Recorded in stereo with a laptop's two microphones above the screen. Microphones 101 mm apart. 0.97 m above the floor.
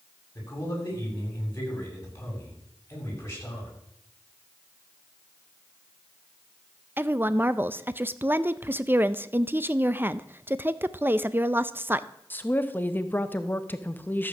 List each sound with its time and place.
0.3 s a man speaking: 25° left (ahead or behind), 7.5 m
7.0 s a woman speaking: 20° right (ahead or behind), 0.5 m
12.3 s a woman speaking: 20° left (ahead or behind), 0.7 m